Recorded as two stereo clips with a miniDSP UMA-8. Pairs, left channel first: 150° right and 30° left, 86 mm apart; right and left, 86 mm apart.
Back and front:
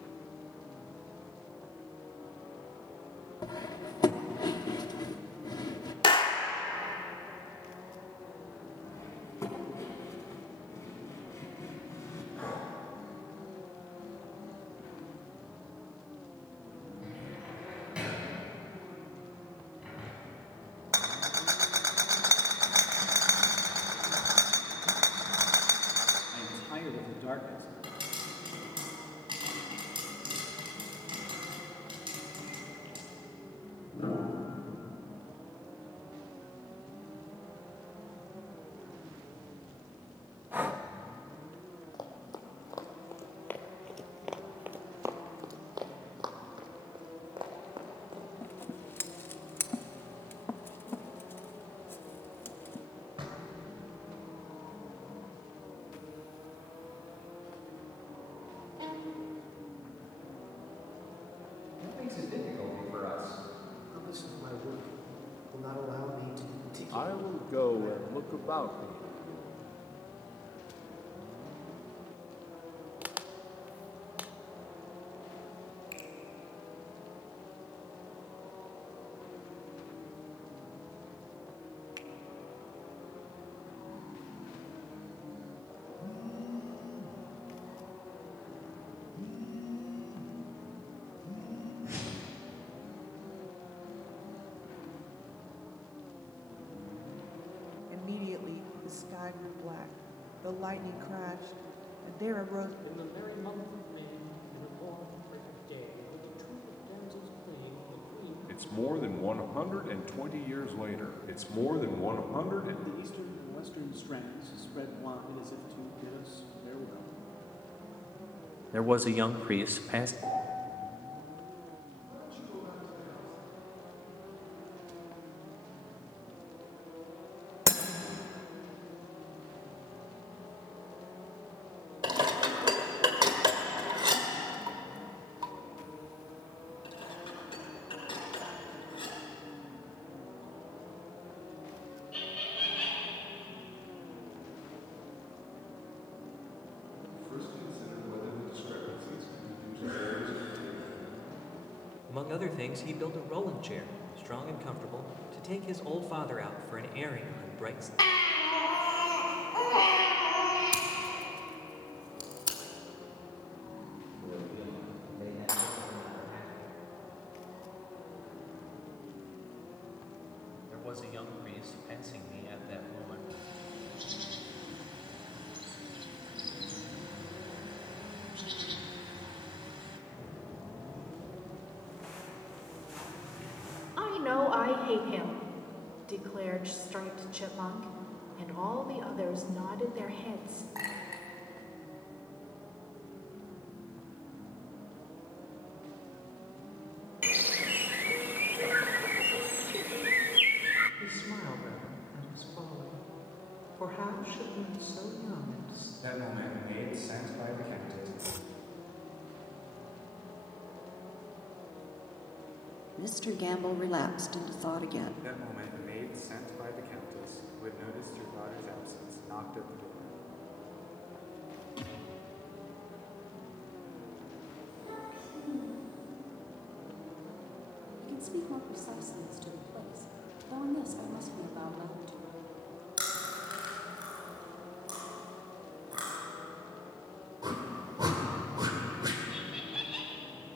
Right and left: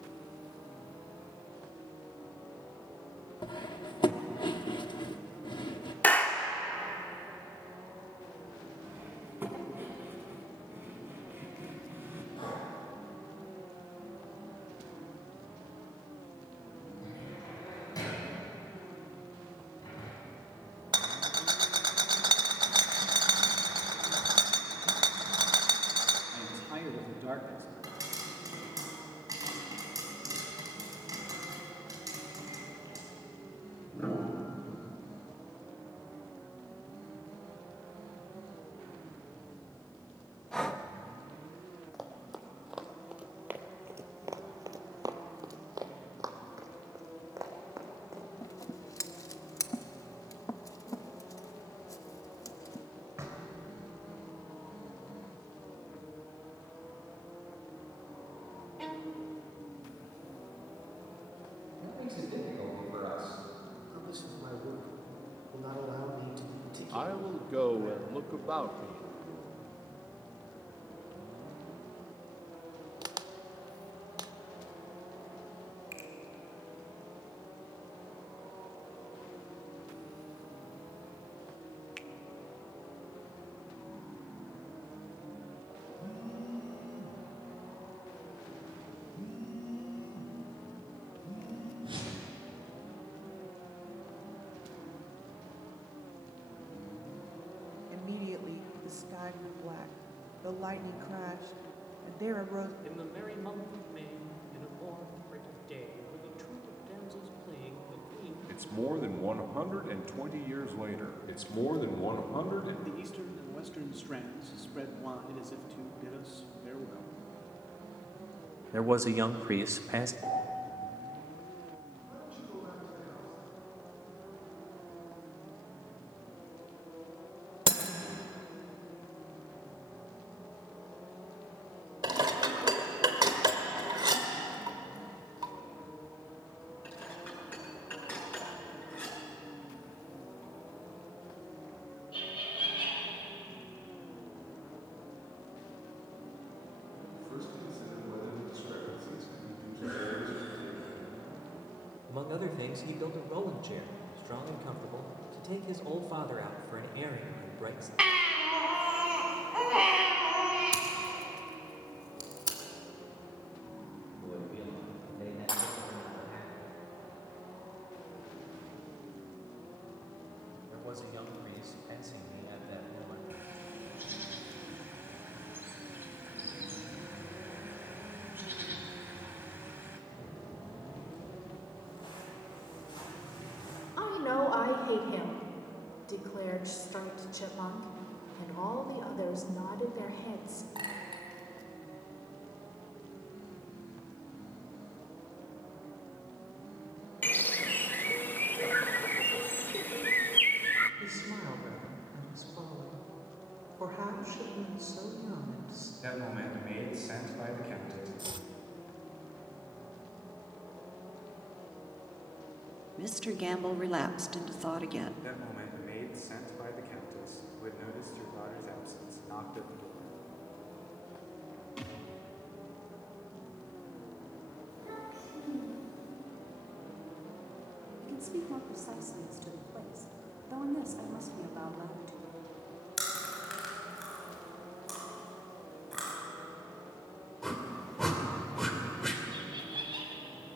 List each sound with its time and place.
3.4 s cutlery clinking: 110° right, 0.9 m
6.0 s a clap: 160° right, 1.7 m
8.9 s cutlery clinking: 155° left, 4 m
12.3 s breathing: 75° right, 6.5 m
17.0 s a cupboard door: 50° right, 6 m
20.9 s a rattle: 80° left, 1.1 m
26.3 s a man speaking: 150° left, 2 m
27.8 s a pop: 45° left, 4 m
33.9 s a piano: 155° right, 6.5 m
40.5 s breathing: 15° right, 1.2 m
41.9 s running footsteps: straight behind, 1.8 m; by 48.3 s 40° left, 3 m
48.4 s scissors: 100° right, 0.6 m
53.2 s knocking: 35° left, 3 m
58.8 s a violin: straight ahead, 1.5 m
61.8 s a man speaking: 90° left, 4 m
63.9 s a man speaking: 70° left, 3 m
66.9 s a man speaking: 165° left, 1.0 m
73.0 s a crack: 100° left, 0.5 m
75.9 s a finger snap: 35° left, 1.4 m
82.0 s a finger snap: 5° right, 0.7 m
86.0 s a phone buzzing: 110° right, 4.5 m
91.8 s a whoosh: 85° left, 5.5 m
97.9 s a woman speaking: 60° left, 1.0 m
102.8 s a man speaking: straight behind, 2.5 m
108.5 s a man speaking: 145° left, 1.4 m
111.3 s a man speaking: 100° right, 1.8 m
112.8 s a man speaking: straight behind, 1.3 m
118.7 s a man speaking: 75° left, 0.8 m
120.2 s a piano: 75° left, 8 m
122.1 s a man speaking: 15° left, 9.5 m
127.7 s breaking glass: 85° left, 1.7 m
132.0 s dishes clattering: 60° left, 1.7 m
136.8 s dishes clattering: 160° right, 6 m
142.1 s laughter: 70° right, 9.5 m
147.1 s a man speaking: 50° left, 8.5 m
149.8 s a cough: straight ahead, 8 m
152.1 s a man speaking: 120° left, 2.0 m
158.0 s a baby crying: 170° left, 3.5 m
160.7 s scissors: 60° left, 1.7 m
164.1 s a man speaking: 20° right, 3.5 m
165.5 s breaking glass: 95° right, 4.5 m
170.7 s a man speaking: 130° left, 3 m
173.3 s a bird: 25° left, 1.7 m
180.1 s footsteps: 75° right, 8 m; by 183.9 s 55° right, 11.5 m
184.0 s a woman speaking: 45° right, 2 m
190.8 s a clink: 80° left, 3 m
197.2 s a bird: 30° right, 0.5 m
201.0 s a woman speaking: 140° left, 2.5 m
206.0 s a man speaking: 10° left, 5 m
208.2 s chopping: 90° left, 0.7 m
213.0 s a woman speaking: 175° left, 1.2 m
215.2 s a man speaking: 30° right, 2.5 m
221.8 s a thud: 170° right, 3.5 m
224.7 s a child speaking: 45° left, 7.5 m
228.0 s a woman speaking: 40° left, 2 m
233.0 s chewing: straight ahead, 6 m
237.4 s a whoosh: 5° right, 3 m
239.3 s laughter: 115° left, 4.5 m